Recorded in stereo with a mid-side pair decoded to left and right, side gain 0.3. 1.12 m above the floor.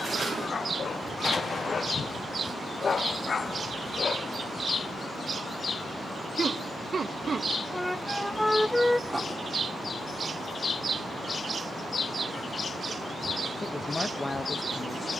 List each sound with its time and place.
1.2 s an explosion: 65° left, 2.5 m
6.4 s laughter: 50° right, 3 m
7.7 s a flute: 10° left, 1.4 m
9.1 s writing: 15° right, 4.5 m
13.6 s a woman speaking: 30° left, 0.7 m